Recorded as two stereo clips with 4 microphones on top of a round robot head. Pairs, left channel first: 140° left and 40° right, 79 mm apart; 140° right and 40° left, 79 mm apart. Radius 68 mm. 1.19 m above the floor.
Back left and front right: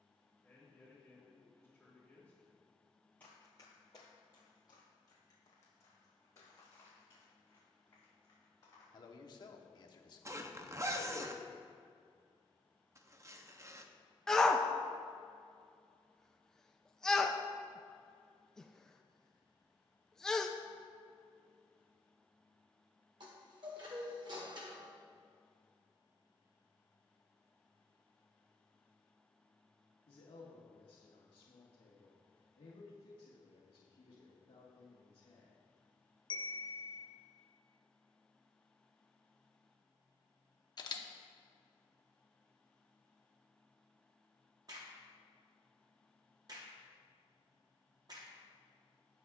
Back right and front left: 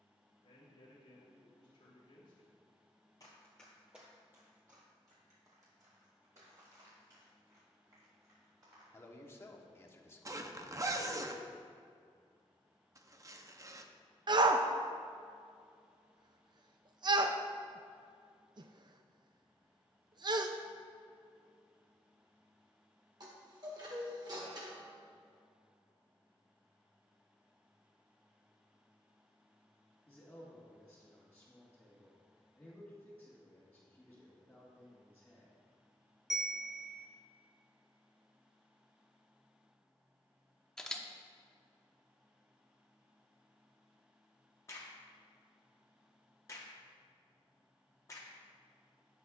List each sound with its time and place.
0.4 s a man speaking: 130° right, 2.5 m
3.2 s running footsteps: 155° right, 1.2 m; by 8.8 s 85° left, 6 m
8.9 s a man speaking: 165° left, 1.2 m
10.2 s a zipper: 5° left, 0.8 m
14.3 s a shout: 60° left, 0.5 m
23.2 s a chime: 5° right, 1.6 m
30.1 s a man speaking: 145° left, 1.7 m
36.3 s a bell: 125° left, 0.9 m
40.8 s a camera shutter: 140° left, 1.0 m
44.7 s a crack: 85° right, 1.1 m